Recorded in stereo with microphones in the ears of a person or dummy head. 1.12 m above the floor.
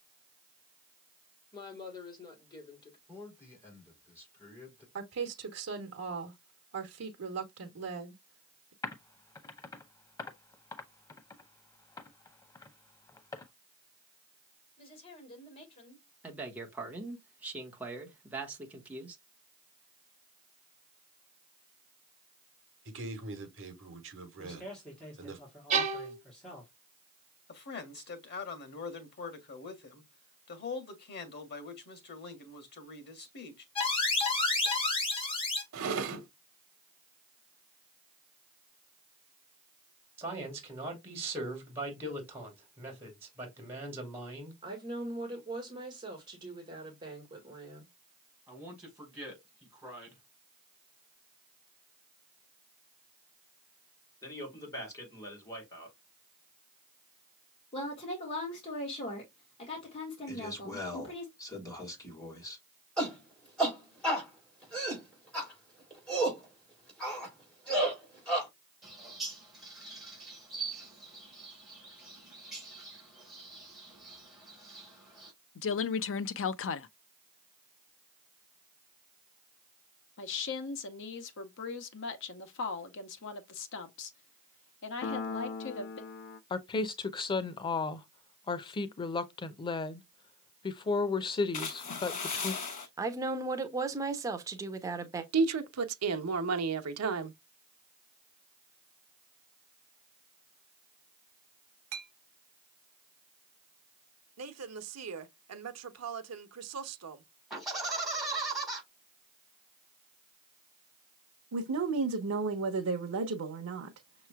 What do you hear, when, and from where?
1.5 s a woman speaking: 25° left (ahead or behind), 2.5 m
3.1 s a man speaking: 10° left (ahead or behind), 4 m
5.0 s a woman speaking: 75° right (ahead or behind), 1.0 m
8.8 s typing on a keyboard: 20° left (ahead or behind), 0.7 m
14.8 s a woman speaking: 35° left (ahead or behind), 2.5 m
16.2 s a man speaking: 5° right (ahead or behind), 1.0 m
22.9 s a man speaking: 60° right (ahead or behind), 1.2 m
24.4 s a man speaking: 5° left (ahead or behind), 2 m
25.7 s a violin: 35° right (ahead or behind), 1.5 m
27.5 s a man speaking: 45° left (ahead or behind), 1.3 m
33.8 s an alarm: 30° left (ahead or behind), 3 m
35.7 s a drawer: 75° right (ahead or behind), 1.1 m
40.2 s a man speaking: 10° right (ahead or behind), 2.5 m
44.6 s a woman speaking: 25° right (ahead or behind), 1.5 m
48.5 s a man speaking: 5° right (ahead or behind), 4 m
54.2 s a man speaking: 20° left (ahead or behind), 2.5 m
57.7 s a woman speaking: 30° left (ahead or behind), 1.7 m
60.3 s a man speaking: 20° left (ahead or behind), 3 m
63.0 s a shout: 10° left (ahead or behind), 4 m
68.8 s a bird: centre (ahead or behind), 4 m
75.5 s a woman speaking: 65° left (ahead or behind), 0.5 m
80.2 s a woman speaking: 70° left (ahead or behind), 1.3 m
85.0 s a piano: 50° left (ahead or behind), 0.6 m
86.5 s a woman speaking: 25° left (ahead or behind), 0.6 m
91.5 s a splash: 40° left (ahead or behind), 1.2 m
93.0 s a woman speaking: 20° right (ahead or behind), 0.6 m
95.3 s a woman speaking: 90° right, 0.9 m
101.9 s a clink: 70° right (ahead or behind), 0.6 m
104.4 s a woman speaking: 80° right, 0.9 m
107.5 s laughter: centre (ahead or behind), 4.5 m
111.5 s a woman speaking: 70° right (ahead or behind), 0.7 m